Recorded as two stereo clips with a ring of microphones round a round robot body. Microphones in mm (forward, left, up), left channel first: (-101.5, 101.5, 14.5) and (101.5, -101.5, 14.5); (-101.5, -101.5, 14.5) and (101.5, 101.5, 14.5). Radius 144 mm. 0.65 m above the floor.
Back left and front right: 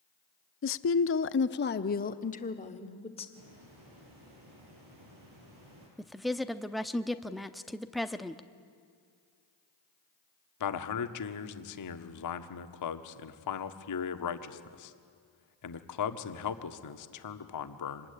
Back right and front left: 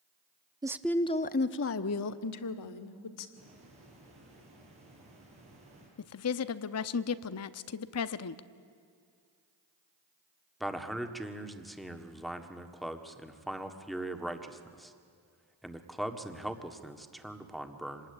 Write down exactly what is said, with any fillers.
The spindle and the flywheel and turbine. It's... With the visit of the Russian diplomats to the president. About a hundred juniors and seniors resigned from their clubs in a final fury of righteousness, and the clubs in helplessness turned upon Byrne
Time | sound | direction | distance
0.6 | a woman speaking | 115° left | 0.7 m
3.4 | a hiss | 25° right | 6.5 m
6.0 | a woman speaking | 135° right | 0.8 m
10.6 | a man speaking | 135° left | 1.5 m